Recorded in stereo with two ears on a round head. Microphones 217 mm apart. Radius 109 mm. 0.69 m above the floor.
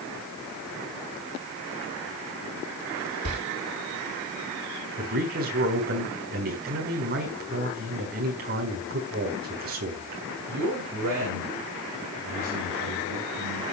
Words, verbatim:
The breaches were open, and the enemy might pour in at any time and put walls of the sword. York ran.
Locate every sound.
3.2 s a door slam: 65° right (ahead or behind), 7.5 m
5.0 s a man speaking: 40° right (ahead or behind), 5.5 m
10.5 s a man speaking: 35° right (ahead or behind), 9 m